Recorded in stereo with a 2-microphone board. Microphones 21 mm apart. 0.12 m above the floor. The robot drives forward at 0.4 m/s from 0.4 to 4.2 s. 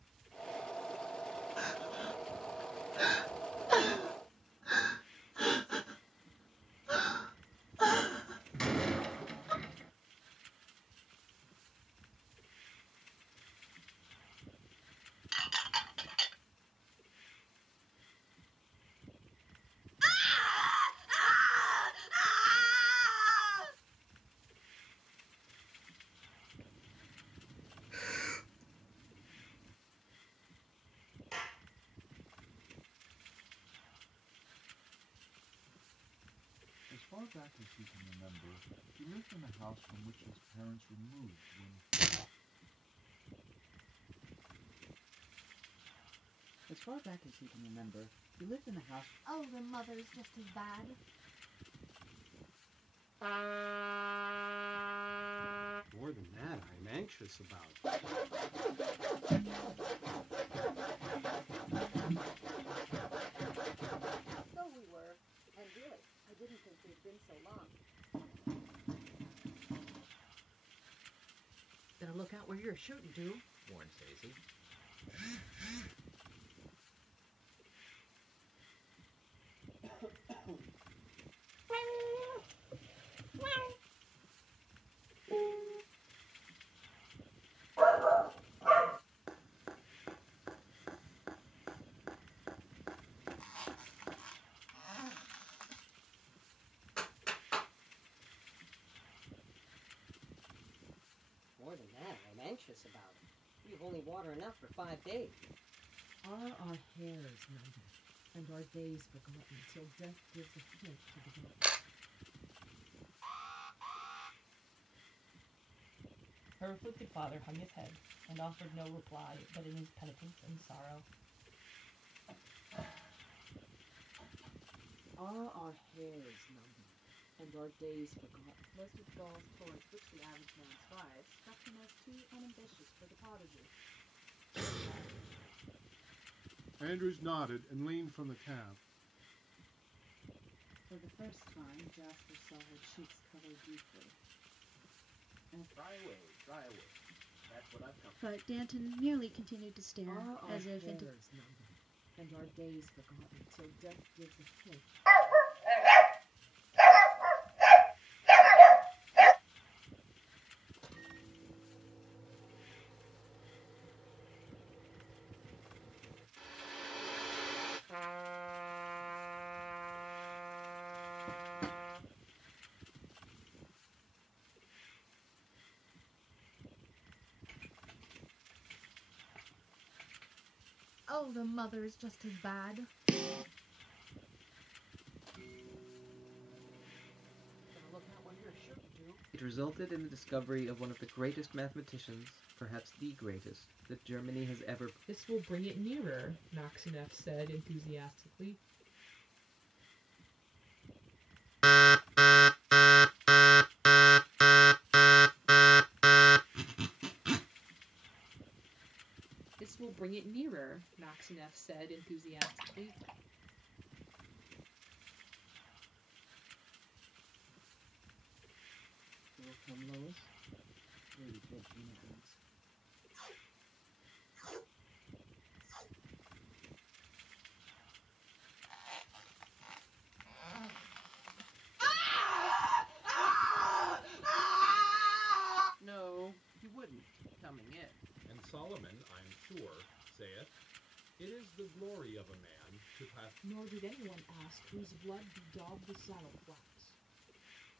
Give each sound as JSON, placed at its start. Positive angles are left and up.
{"t": 1.6, "sound": "crying", "side_deg": 30, "distance_m": 3.0}
{"t": 8.5, "sound": "a door slam", "side_deg": 25, "distance_m": 1.3}
{"t": 15.3, "sound": "dishes clattering", "side_deg": -20, "distance_m": 0.9}
{"t": 20.0, "sound": "a scream", "side_deg": -20, "distance_m": 1.3}
{"t": 26.6, "sound": "breathing", "side_deg": 25, "distance_m": 1.7}
{"t": 31.3, "sound": "a clap", "side_deg": 10, "distance_m": 3.0}
{"t": 36.9, "sound": "a man speaking", "side_deg": 50, "distance_m": 3.0}
{"t": 41.9, "sound": "a rattle", "side_deg": -45, "distance_m": 1.0}
{"t": 46.7, "sound": "a man speaking", "side_deg": -15, "distance_m": 3.5}
{"t": 49.2, "sound": "a woman speaking", "side_deg": 35, "distance_m": 4.5}
{"t": 53.2, "sound": "a trumpet", "side_deg": -20, "distance_m": 1.3}
{"t": 55.9, "sound": "a man speaking", "side_deg": 0, "distance_m": 1.4}
{"t": 57.8, "sound": "scissors", "side_deg": 25, "distance_m": 3.5}
{"t": 64.5, "sound": "a woman speaking", "side_deg": 0, "distance_m": 4.0}
{"t": 68.1, "sound": "knocking", "side_deg": 35, "distance_m": 4.5}
{"t": 72.0, "sound": "a man speaking", "side_deg": -35, "distance_m": 1.5}
{"t": 75.0, "sound": "a phone buzzing", "side_deg": -35, "distance_m": 2.5}
{"t": 79.8, "sound": "a cough", "side_deg": 50, "distance_m": 2.0}
{"t": 81.7, "sound": "a cat meowing", "side_deg": -60, "distance_m": 0.8}
{"t": 85.3, "sound": "a piano", "side_deg": 25, "distance_m": 0.7}
{"t": 87.8, "sound": "a shout", "side_deg": -5, "distance_m": 4.0}
{"t": 89.3, "sound": "dripping", "side_deg": -20, "distance_m": 1.0}
{"t": 93.4, "sound": "a squeak", "side_deg": 65, "distance_m": 1.3}
{"t": 97.0, "sound": "a clap", "side_deg": 40, "distance_m": 1.7}
{"t": 101.6, "sound": "a man speaking", "side_deg": -5, "distance_m": 3.5}
{"t": 106.2, "sound": "a woman speaking", "side_deg": 30, "distance_m": 1.3}
{"t": 111.6, "sound": "a camera shutter", "side_deg": -65, "distance_m": 1.7}
{"t": 113.2, "sound": "an alarm", "side_deg": -10, "distance_m": 4.5}
{"t": 116.6, "sound": "a woman speaking", "side_deg": 60, "distance_m": 2.0}
{"t": 122.3, "sound": "a cupboard door", "side_deg": 15, "distance_m": 4.5}
{"t": 125.2, "sound": "a woman speaking", "side_deg": -5, "distance_m": 3.0}
{"t": 128.7, "sound": "a woman speaking", "side_deg": 0, "distance_m": 3.5}
{"t": 134.5, "sound": "an explosion", "side_deg": -10, "distance_m": 0.5}
{"t": 136.8, "sound": "a man speaking", "side_deg": -5, "distance_m": 1.2}
{"t": 140.9, "sound": "a woman speaking", "side_deg": 45, "distance_m": 2.0}
{"t": 145.8, "sound": "a man speaking", "side_deg": 25, "distance_m": 3.5}
{"t": 148.2, "sound": "a woman speaking", "side_deg": -20, "distance_m": 1.2}
{"t": 150.1, "sound": "a woman speaking", "side_deg": 15, "distance_m": 1.9}
{"t": 155.1, "sound": "a dog barking", "side_deg": -5, "distance_m": 0.6}
{"t": 160.8, "sound": "a microwave", "side_deg": 25, "distance_m": 4.0}
{"t": 166.4, "sound": "a hair dryer", "side_deg": 15, "distance_m": 4.0}
{"t": 167.9, "sound": "a trumpet", "side_deg": 0, "distance_m": 1.4}
{"t": 171.3, "sound": "a drawer", "side_deg": 75, "distance_m": 1.6}
{"t": 177.4, "sound": "a pop", "side_deg": 0, "distance_m": 4.0}
{"t": 181.1, "sound": "a woman speaking", "side_deg": 5, "distance_m": 1.1}
{"t": 183.1, "sound": "a snare drum", "side_deg": -65, "distance_m": 0.8}
{"t": 185.2, "sound": "a microwave", "side_deg": 5, "distance_m": 2.5}
{"t": 187.7, "sound": "a man speaking", "side_deg": -5, "distance_m": 4.5}
{"t": 189.3, "sound": "a man speaking", "side_deg": 0, "distance_m": 1.3}
{"t": 195.1, "sound": "a woman speaking", "side_deg": -45, "distance_m": 2.0}
{"t": 201.6, "sound": "an alarm", "side_deg": 20, "distance_m": 1.0}
{"t": 206.6, "sound": "a zipper", "side_deg": -25, "distance_m": 0.8}
{"t": 209.6, "sound": "a woman speaking", "side_deg": -25, "distance_m": 2.0}
{"t": 212.4, "sound": "a splash", "side_deg": -5, "distance_m": 0.8}
{"t": 219.4, "sound": "a woman speaking", "side_deg": -15, "distance_m": 2.0}
{"t": 223.1, "sound": "tape being pulled", "side_deg": 30, "distance_m": 0.9}
{"t": 228.6, "sound": "a squeak", "side_deg": 40, "distance_m": 0.7}
{"t": 231.8, "sound": "a scream", "side_deg": 25, "distance_m": 3.5}
{"t": 235.8, "sound": "a woman speaking", "side_deg": 5, "distance_m": 1.6}
{"t": 238.3, "sound": "a man speaking", "side_deg": 30, "distance_m": 1.7}
{"t": 243.4, "sound": "a woman speaking", "side_deg": 55, "distance_m": 2.0}